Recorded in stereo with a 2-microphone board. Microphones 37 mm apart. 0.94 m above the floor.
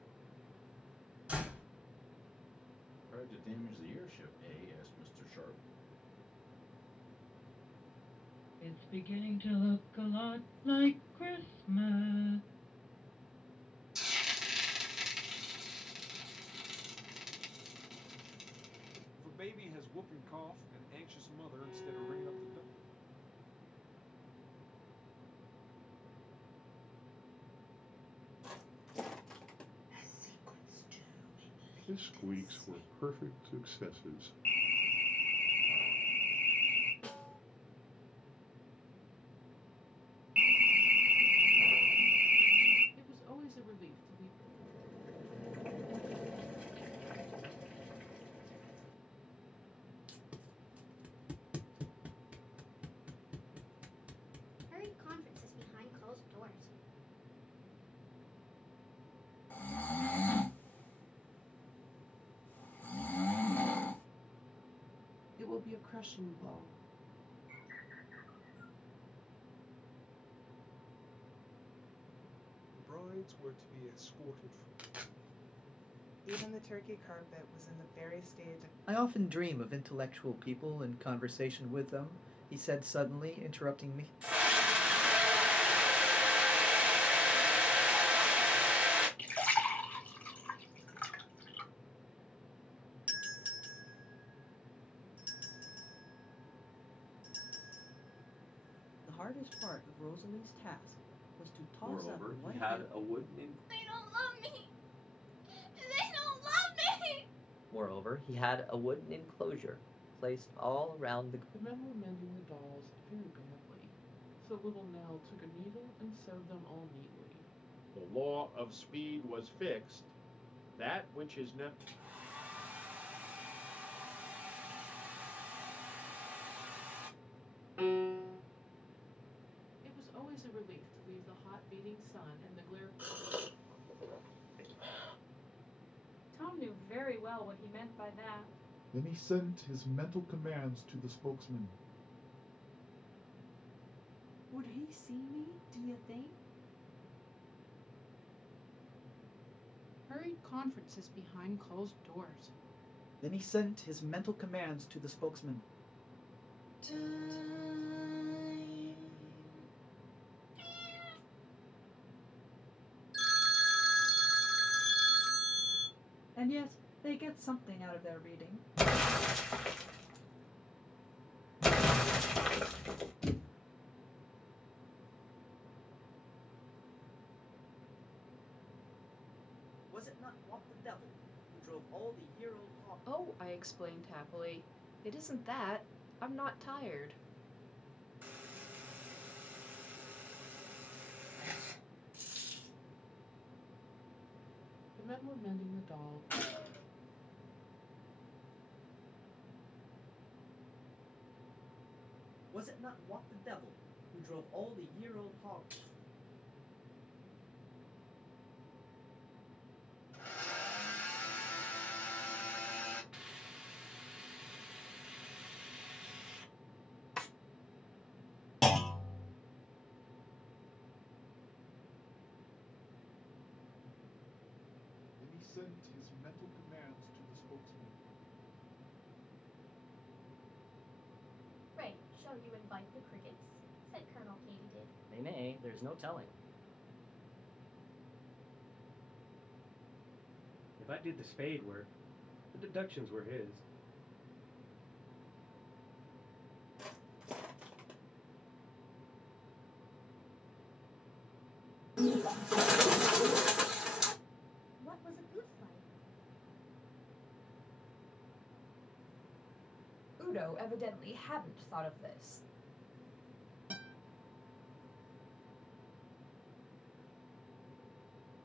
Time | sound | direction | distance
1.3 | a door slam | 40° right (ahead or behind) | 1.5 m
3.1 | a man speaking | 10° left (ahead or behind) | 0.7 m
8.6 | singing | 70° left (ahead or behind) | 0.9 m
13.9 | frying | 15° right (ahead or behind) | 0.8 m
19.2 | a man speaking | 25° right (ahead or behind) | 0.6 m
21.6 | a violin | 25° right (ahead or behind) | 0.8 m
28.4 | footsteps | 15° right (ahead or behind) | 1.5 m
29.9 | whispering | 40° right (ahead or behind) | 1.6 m
31.9 | a man speaking | 40° right (ahead or behind) | 0.6 m
34.5 | an alarm | 65° left (ahead or behind) | 0.6 m
37.0 | a snare drum | 40° left (ahead or behind) | 1.1 m
40.4 | an alarm | 35° right (ahead or behind) | 0.5 m
43.0 | a woman speaking | 30° right (ahead or behind) | 1.7 m
44.4 | boiling | 30° right (ahead or behind) | 1.5 m
50.1 | tape being pulled | 35° right (ahead or behind) | 0.6 m
54.7 | a woman speaking | 40° right (ahead or behind) | 1.3 m
59.5 | snoring | 60° left (ahead or behind) | 0.6 m
65.4 | a woman speaking | 30° right (ahead or behind) | 1.6 m
67.5 | a bird | 40° right (ahead or behind) | 1.7 m
72.7 | a man speaking | 10° right (ahead or behind) | 0.6 m
74.8 | tearing paper | 40° right (ahead or behind) | 0.6 m
76.3 | a woman speaking | 15° left (ahead or behind) | 0.6 m
78.9 | a man speaking | 35° right (ahead or behind) | 0.5 m
84.2 | a scream | 35° right (ahead or behind) | 0.8 m
89.2 | a splash | 50° left (ahead or behind) | 1.1 m
93.1 | a doorbell | 35° right (ahead or behind) | 1.2 m
99.1 | a woman speaking | 55° left (ahead or behind) | 0.6 m
101.8 | a man speaking | 75° right (ahead or behind) | 0.9 m
103.7 | crying | 20° right (ahead or behind) | 0.6 m
107.7 | a man speaking | 20° left (ahead or behind) | 0.6 m
111.5 | a woman speaking | 25° left (ahead or behind) | 0.8 m
118.0 | a man speaking | 15° right (ahead or behind) | 0.6 m
121.8 | a hair dryer | 50° right (ahead or behind) | 0.8 m
127.8 | a piano | 80° right | 0.9 m
129.8 | a woman speaking | 15° right (ahead or behind) | 1.2 m
133.0 | a gasp | 55° right (ahead or behind) | 1.0 m
136.3 | a woman speaking | 50° left (ahead or behind) | 0.9 m
138.9 | a man speaking | 30° right (ahead or behind) | 0.6 m
144.5 | a woman speaking | 15° right (ahead or behind) | 1.4 m
150.1 | a woman speaking | 5° right (ahead or behind) | 0.6 m
153.2 | a man speaking | 25° left (ahead or behind) | 0.7 m
156.8 | singing | 40° left (ahead or behind) | 1.2 m
160.6 | a cat meowing | 35° right (ahead or behind) | 1.8 m
163.1 | a phone ringing | 5° right (ahead or behind) | 0.6 m
166.4 | a woman speaking | 40° left (ahead or behind) | 0.5 m
168.8 | an explosion | 5° left (ahead or behind) | 0.9 m
173.2 | a thud | 15° left (ahead or behind) | 0.7 m
179.9 | a man speaking | 35° left (ahead or behind) | 1.1 m
183.1 | a woman speaking | 15° left (ahead or behind) | 0.6 m
188.2 | a buzzer | 60° right (ahead or behind) | 1.2 m
192.1 | a dropped coin | 75° right (ahead or behind) | 1.0 m
195.0 | a woman speaking | 15° left (ahead or behind) | 0.8 m
196.3 | a gunshot | 65° left (ahead or behind) | 1.0 m
202.5 | a man speaking | 30° right (ahead or behind) | 0.8 m
205.7 | a splash | 55° right (ahead or behind) | 1.2 m
210.1 | a blender | 65° left (ahead or behind) | 1.0 m
213.1 | a hiss | 20° right (ahead or behind) | 0.6 m
217.2 | a drawer | 20° left (ahead or behind) | 0.7 m
218.6 | a clunk | 5° left (ahead or behind) | 0.6 m
225.2 | a man speaking | 70° left (ahead or behind) | 0.7 m
231.8 | a woman speaking | 40° right (ahead or behind) | 1.5 m
235.1 | a man speaking | 40° right (ahead or behind) | 0.6 m
240.8 | a man speaking | 40° right (ahead or behind) | 0.6 m
246.8 | footsteps | 5° right (ahead or behind) | 0.9 m
252.0 | a bird | 15° right (ahead or behind) | 1.1 m
254.8 | a woman speaking | 35° left (ahead or behind) | 0.6 m
260.2 | a woman speaking | 5° left (ahead or behind) | 1.2 m
263.7 | a guitar | 50° right (ahead or behind) | 0.7 m